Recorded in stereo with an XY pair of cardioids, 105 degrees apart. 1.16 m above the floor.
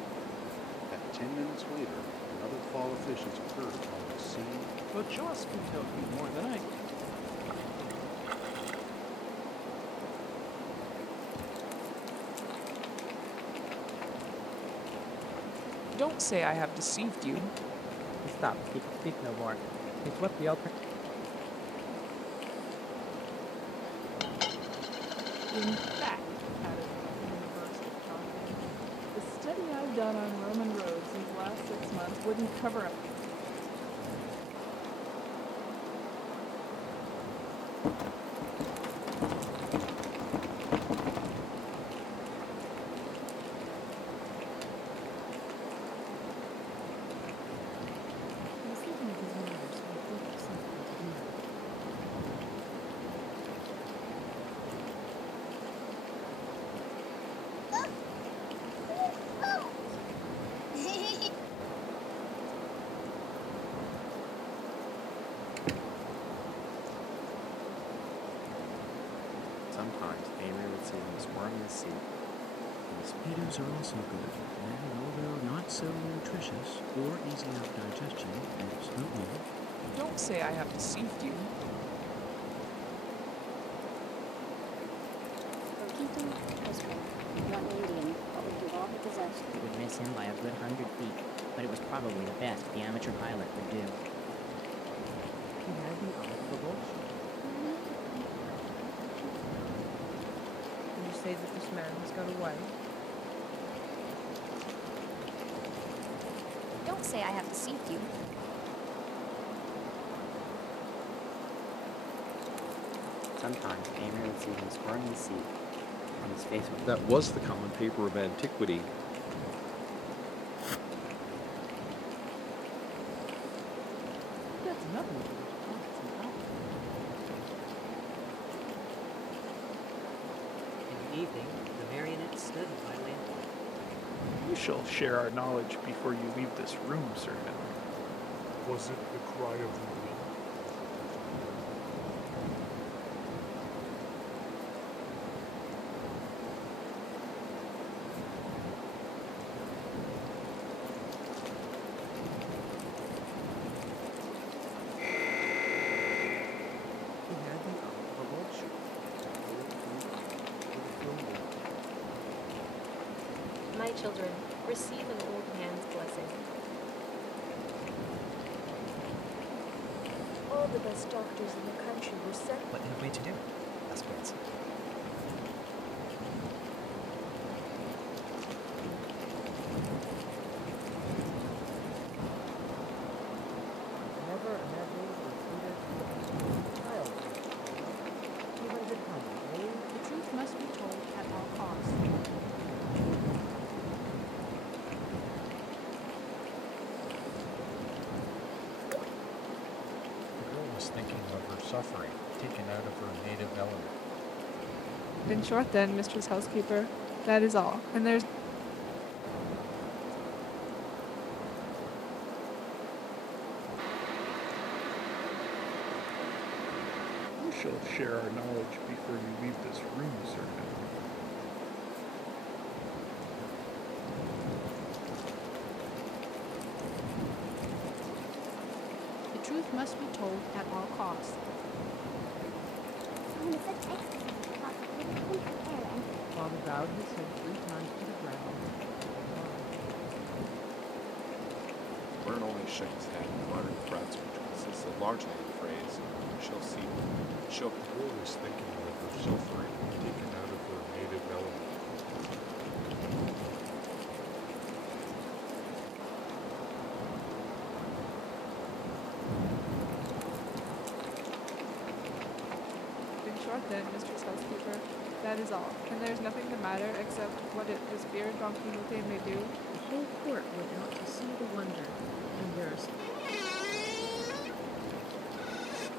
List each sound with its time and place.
0.9 s a man speaking: 15° left
4.9 s a woman speaking: 35° left
7.1 s a splash: 65° right
11.3 s a thud: 70° left
15.9 s a woman speaking: 10° right
18.2 s a man speaking: 5° left
24.2 s a dropped coin: 65° left
25.5 s a woman speaking: 35° right
37.8 s a rattle: 55° left
48.6 s a woman speaking: 30° right
57.7 s a child speaking: 60° left
65.6 s a door slam: 70° right
69.7 s a man speaking: 65° left
73.2 s a man speaking: 30° left
79.9 s a woman speaking: 45° right
85.8 s a woman speaking: 55° right
89.5 s a man speaking: 25° right
95.7 s a man speaking: 25° right
97.4 s a woman speaking: 25° right
100.9 s a woman speaking: 15° left
106.8 s a woman speaking: 40° right
113.4 s a man speaking: 45° left
116.9 s a man speaking: 15° left
120.6 s a whoosh: 50° left
124.6 s a woman speaking: 30° right
130.9 s a man speaking: 25° right
134.4 s a man speaking: 30° left
138.6 s a man speaking: straight ahead
155.0 s a car horn: 45° left
157.3 s a man speaking: 65° right
163.7 s a woman speaking: 10° right
170.5 s a woman speaking: 60° left
172.7 s a man speaking: 60° right
184.2 s a man speaking: 35° right
189.9 s a woman speaking: 30° right
198.9 s dripping: 25° right
200.4 s a man speaking: 60° left
205.3 s a woman speaking: 40° left
213.8 s boiling: 70° right
217.4 s a man speaking: 40° right
229.3 s a woman speaking: 25° left
233.4 s a woman speaking: 30° right
236.3 s a woman speaking: 30° left
242.2 s a man speaking: straight ahead
247.8 s a man speaking: 25° right
263.2 s a woman speaking: 5° left
269.7 s a woman speaking: 15° left
273.0 s a squeak: 30° left